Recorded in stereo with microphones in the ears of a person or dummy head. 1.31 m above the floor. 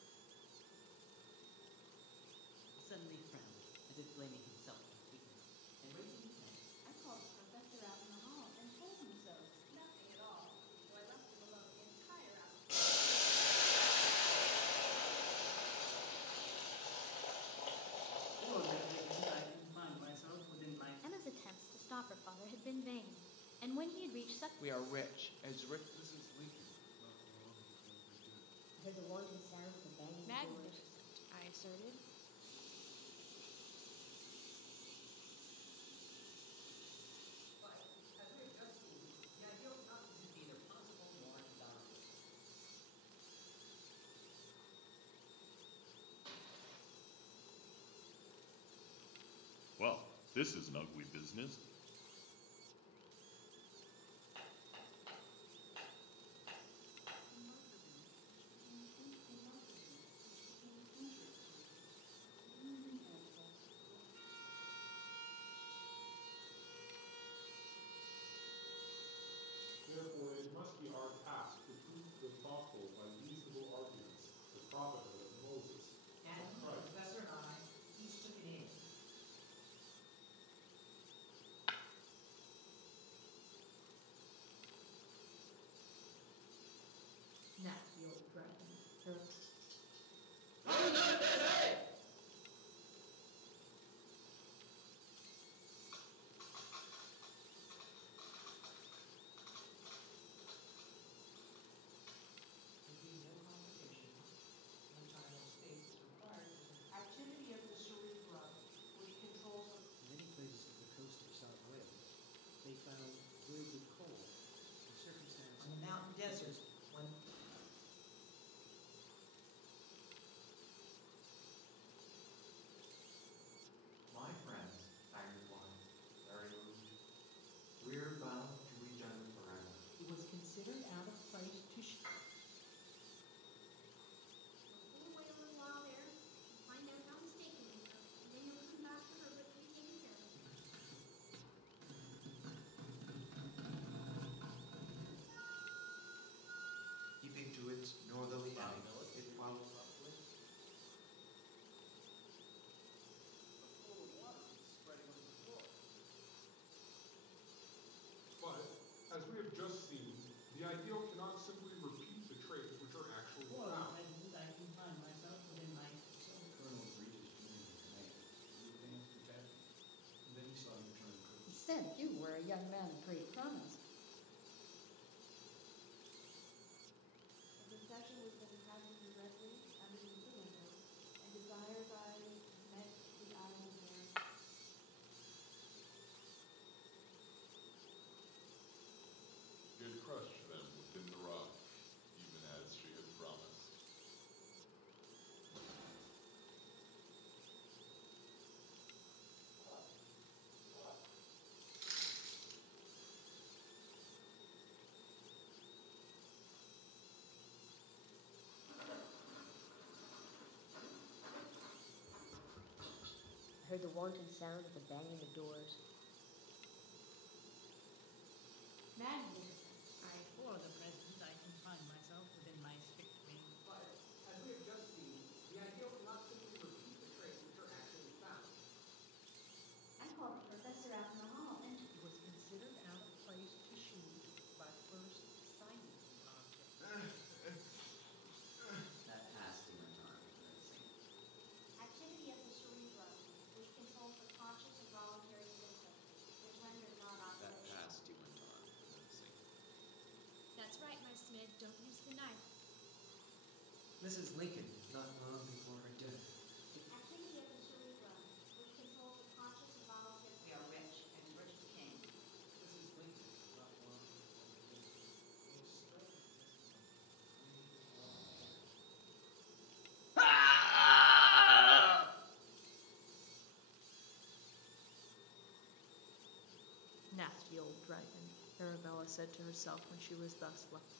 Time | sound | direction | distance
2.8 | a man speaking | 60° left (ahead or behind) | 1.0 m
6.8 | a woman speaking | 5° left (ahead or behind) | 1.1 m
9.7 | a woman speaking | 35° right (ahead or behind) | 1.6 m
12.7 | boiling | 35° left (ahead or behind) | 1.8 m
18.4 | a woman speaking | 75° left (ahead or behind) | 1.5 m
21.0 | a woman speaking | 5° left (ahead or behind) | 0.7 m
24.6 | a woman speaking | 25° left (ahead or behind) | 0.5 m
25.9 | a man speaking | 75° left (ahead or behind) | 1.0 m
28.8 | a woman speaking | 30° left (ahead or behind) | 1.1 m
30.2 | a woman speaking | 55° left (ahead or behind) | 0.6 m
32.2 | a running tap | 35° right (ahead or behind) | 2.5 m
37.6 | a man speaking | 70° right (ahead or behind) | 3.5 m
40.1 | a man speaking | 40° left (ahead or behind) | 1.9 m
46.2 | an explosion | 25° right (ahead or behind) | 1.1 m
49.8 | a man speaking | 45° left (ahead or behind) | 0.5 m
54.4 | hammering | 35° right (ahead or behind) | 2.5 m
57.3 | a woman speaking | 75° left (ahead or behind) | 1.1 m
59.3 | a woman speaking | 35° right (ahead or behind) | 1.6 m
64.1 | a violin | 70° right (ahead or behind) | 1.2 m
69.9 | a man speaking | 60° right (ahead or behind) | 1.3 m
76.2 | a man speaking | 80° right | 3 m
81.7 | breaking glass | 30° left (ahead or behind) | 0.8 m
87.6 | a woman speaking | 55° right (ahead or behind) | 1.1 m
89.3 | cutlery clinking | 15° right (ahead or behind) | 1.1 m
90.7 | a shout | 50° right (ahead or behind) | 1.0 m
95.9 | a dropped coin | 10° left (ahead or behind) | 3 m
102.8 | a woman speaking | 5° right (ahead or behind) | 3.5 m
106.9 | a woman speaking | 10° left (ahead or behind) | 3 m
110.0 | a man speaking | 40° right (ahead or behind) | 0.8 m
115.6 | a man speaking | 65° left (ahead or behind) | 1.5 m
117.2 | an explosion | 15° right (ahead or behind) | 4 m
124.1 | a man speaking | 25° right (ahead or behind) | 3.5 m
130.0 | a woman speaking | 30° left (ahead or behind) | 1.4 m
132.0 | a piano | 25° right (ahead or behind) | 5 m
134.7 | a woman speaking | 80° right | 1.8 m
140.3 | cutlery clinking | 70° right (ahead or behind) | 1.1 m
145.3 | a flute | 80° right | 1.5 m
147.2 | a man speaking | 80° right | 1.8 m
148.6 | a man speaking | 15° right (ahead or behind) | 1.7 m
153.6 | a man speaking | 20° left (ahead or behind) | 1.8 m
158.4 | a man speaking | 15° left (ahead or behind) | 2.5 m
163.5 | a woman speaking | 35° right (ahead or behind) | 3.5 m
166.2 | a man speaking | 75° right (ahead or behind) | 1.7 m
171.5 | a woman speaking | 50° left (ahead or behind) | 0.9 m
177.6 | a woman speaking | 10° left (ahead or behind) | 1.2 m
184.2 | breaking glass | 5° left (ahead or behind) | 0.7 m
189.8 | a man speaking | 10° left (ahead or behind) | 1.6 m
195.5 | an explosion | 25° right (ahead or behind) | 0.9 m
199.6 | a squeak | centre (ahead or behind) | 2 m
201.7 | crushing | 45° right (ahead or behind) | 3 m
208.7 | writing | 40° right (ahead or behind) | 3 m
212.1 | tapping | 15° right (ahead or behind) | 0.5 m
213.6 | a woman speaking | 20° left (ahead or behind) | 0.6 m
219.0 | a woman speaking | 50° right (ahead or behind) | 0.9 m
220.4 | a woman speaking | 80° left | 0.9 m
223.6 | a man speaking | 20° left (ahead or behind) | 2 m
230.0 | a woman speaking | 35° right (ahead or behind) | 4 m
231.9 | a woman speaking | 10° right (ahead or behind) | 1.3 m
236.8 | crying | 40° left (ahead or behind) | 0.9 m
239.1 | a man speaking | 60° right (ahead or behind) | 1.8 m
241.8 | a woman speaking | 5° right (ahead or behind) | 3.5 m
247.4 | a man speaking | 45° left (ahead or behind) | 0.9 m
250.6 | a woman speaking | 30° right (ahead or behind) | 0.7 m
254.0 | a man speaking | 70° right (ahead or behind) | 1.2 m
256.9 | a woman speaking | 30° left (ahead or behind) | 1.7 m
260.4 | a woman speaking | 60° right (ahead or behind) | 4 m
262.6 | a man speaking | 35° right (ahead or behind) | 3.5 m
267.8 | snoring | 40° right (ahead or behind) | 3 m
270.2 | a scream | 65° left (ahead or behind) | 1.0 m
277.1 | a woman speaking | 65° left (ahead or behind) | 0.5 m